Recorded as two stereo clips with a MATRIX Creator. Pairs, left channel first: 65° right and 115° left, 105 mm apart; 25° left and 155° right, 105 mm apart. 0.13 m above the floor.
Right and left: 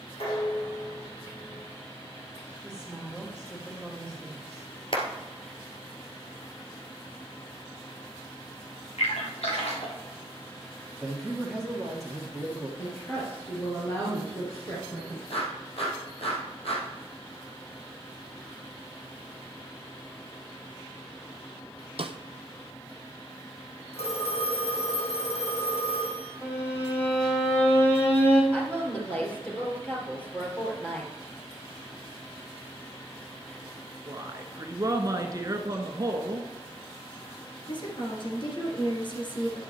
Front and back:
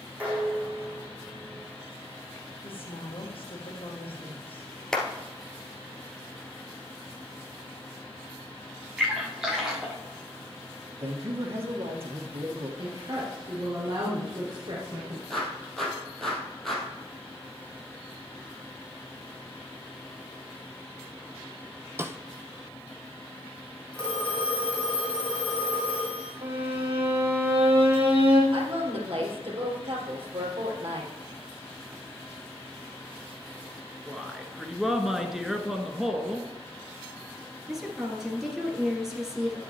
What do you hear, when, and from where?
0.2 s dishes clattering: 85° right, 4.5 m
2.6 s a woman speaking: 5° left, 4.5 m
4.9 s a clap: 60° right, 1.8 m
9.0 s a splash: 75° right, 3.5 m
11.0 s a man speaking: 155° right, 2.5 m
12.8 s a woman speaking: 125° right, 2.5 m
15.3 s a clap: 65° right, 3.5 m
22.0 s a snare drum: 135° left, 0.7 m
23.9 s a phone ringing: 55° right, 4 m
26.4 s a violin: 135° right, 3.5 m
28.5 s a woman speaking: 145° right, 3 m
34.1 s a woman speaking: 120° left, 1.2 m
37.7 s a woman speaking: 75° right, 2 m